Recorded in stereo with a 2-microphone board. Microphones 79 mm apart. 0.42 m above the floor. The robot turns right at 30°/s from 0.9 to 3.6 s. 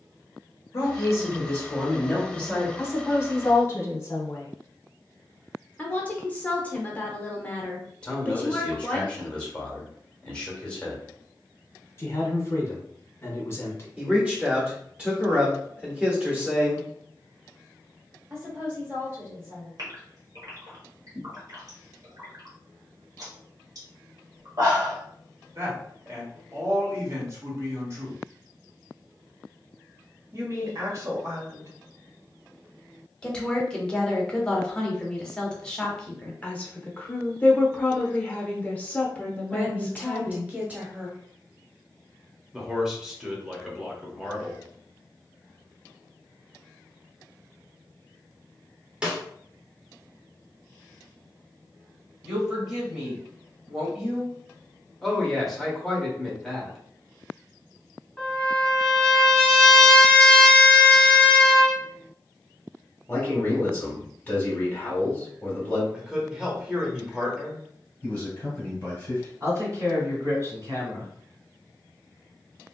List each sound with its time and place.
0.7 s a woman speaking: 120° left, 1.4 m; by 2.7 s 175° left, 1.4 m
2.8 s a woman speaking: 35° left (ahead or behind), 1.0 m
5.8 s a woman speaking: 20° left (ahead or behind), 0.8 m
8.0 s a man speaking: 15° left (ahead or behind), 1.3 m
12.0 s a man speaking: 35° left (ahead or behind), 1.1 m
14.0 s a man speaking: 15° right (ahead or behind), 1.1 m
18.3 s a woman speaking: 30° right (ahead or behind), 1.0 m
19.8 s a gasp: 50° right (ahead or behind), 1.6 m
25.6 s a man speaking: 35° right (ahead or behind), 1.3 m
30.3 s a woman speaking: 40° right (ahead or behind), 1.6 m
33.2 s a woman speaking: 10° left (ahead or behind), 0.8 m
36.4 s a woman speaking: 20° left (ahead or behind), 0.8 m
39.5 s a woman speaking: 15° right (ahead or behind), 1.2 m
42.5 s a man speaking: 5° right (ahead or behind), 1.0 m
49.0 s a snare drum: 10° right (ahead or behind), 1.1 m
52.2 s a woman speaking: 5° right (ahead or behind), 1.8 m
55.0 s a man speaking: 5° left (ahead or behind), 1.4 m
58.2 s a trumpet: 10° left (ahead or behind), 1.2 m
63.1 s a man speaking: 20° left (ahead or behind), 1.5 m
65.9 s a man speaking: 10° right (ahead or behind), 0.9 m
68.0 s a man speaking: 20° left (ahead or behind), 1.8 m
69.4 s a man speaking: 45° right (ahead or behind), 1.8 m